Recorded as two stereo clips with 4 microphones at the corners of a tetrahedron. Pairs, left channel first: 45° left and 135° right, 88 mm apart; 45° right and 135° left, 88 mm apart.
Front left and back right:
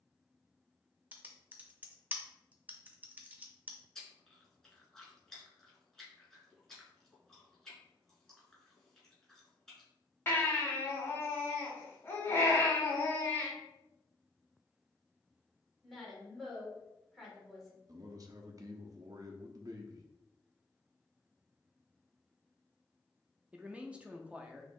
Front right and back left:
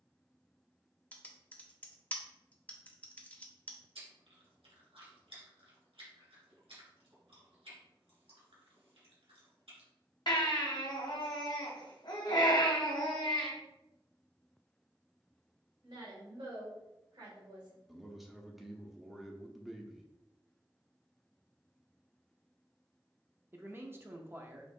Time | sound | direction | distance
1.1 | typing on a keyboard | 90° right | 0.7 m
4.0 | chewing | 130° left | 2.5 m
10.3 | a baby crying | 15° right | 1.5 m
15.8 | a woman speaking | 135° left | 2.5 m
17.9 | a man speaking | 140° right | 0.7 m
23.5 | a man speaking | 160° left | 0.7 m